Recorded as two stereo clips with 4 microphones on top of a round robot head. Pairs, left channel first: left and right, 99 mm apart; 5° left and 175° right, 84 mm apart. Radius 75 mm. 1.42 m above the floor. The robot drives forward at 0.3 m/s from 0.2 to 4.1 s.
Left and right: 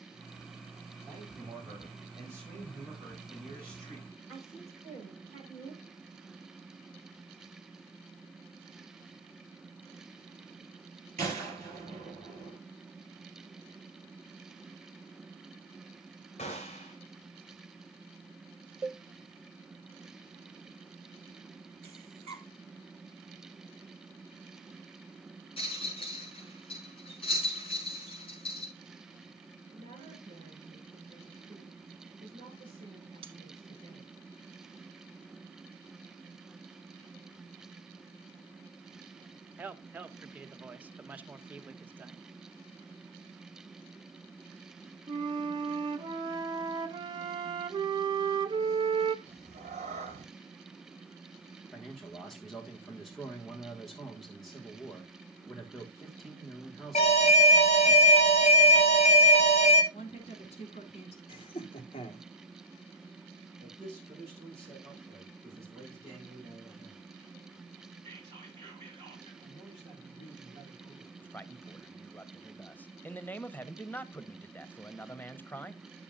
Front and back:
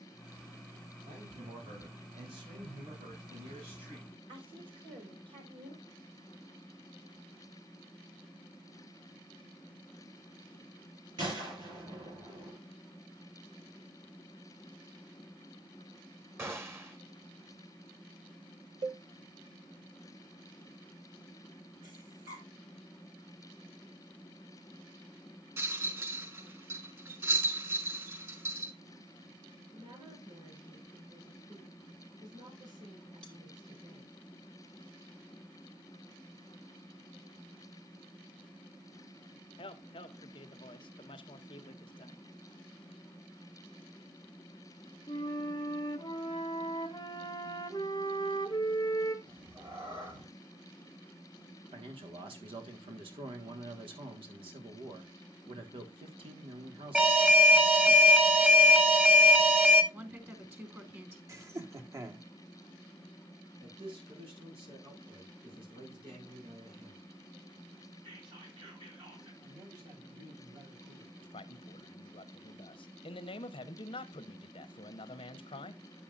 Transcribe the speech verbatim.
Find Marver and swing him over to the nearest tree. I see it too, can't you? Help, help, repeated the voice, but much more feebly this time. Financial loss resulting from destroying one another's homes in the Civil War would have built fifteen million houses. One picked up a two-quart canteen. At this, Featherstone sat upright with his legs dangling out of the hammock. I noticed that you're breathing rather cool. The frightened porter interrupted her thus. In the name of heaven, do not put me to death for another man's crime.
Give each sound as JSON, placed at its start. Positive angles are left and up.
{"t": 1.1, "sound": "a man speaking", "azimuth_deg": -160, "distance_m": 6.5}
{"t": 4.3, "sound": "a woman speaking", "azimuth_deg": 180, "distance_m": 5.0}
{"t": 11.2, "sound": "a gunshot", "azimuth_deg": -125, "distance_m": 7.5}
{"t": 16.4, "sound": "a gunshot", "azimuth_deg": 125, "distance_m": 2.0}
{"t": 18.8, "sound": "a cowbell", "azimuth_deg": -155, "distance_m": 0.7}
{"t": 21.8, "sound": "breathing", "azimuth_deg": -120, "distance_m": 3.5}
{"t": 25.6, "sound": "a rattle", "azimuth_deg": 130, "distance_m": 4.5}
{"t": 29.7, "sound": "a woman speaking", "azimuth_deg": -125, "distance_m": 7.0}
{"t": 33.2, "sound": "cutlery clinking", "azimuth_deg": -75, "distance_m": 1.2}
{"t": 39.6, "sound": "a man speaking", "azimuth_deg": -15, "distance_m": 1.0}
{"t": 45.1, "sound": "a flute", "azimuth_deg": -55, "distance_m": 0.8}
{"t": 49.2, "sound": "a cat meowing", "azimuth_deg": -110, "distance_m": 2.5}
{"t": 51.7, "sound": "a man speaking", "azimuth_deg": 180, "distance_m": 1.5}
{"t": 56.9, "sound": "an alarm", "azimuth_deg": 115, "distance_m": 1.7}
{"t": 59.9, "sound": "a woman speaking", "azimuth_deg": 125, "distance_m": 2.5}
{"t": 61.3, "sound": "laughter", "azimuth_deg": 135, "distance_m": 1.5}
{"t": 63.6, "sound": "a man speaking", "azimuth_deg": -155, "distance_m": 6.0}
{"t": 68.0, "sound": "whispering", "azimuth_deg": -140, "distance_m": 5.0}
{"t": 69.4, "sound": "a man speaking", "azimuth_deg": -145, "distance_m": 9.0}
{"t": 71.2, "sound": "a man speaking", "azimuth_deg": 20, "distance_m": 0.8}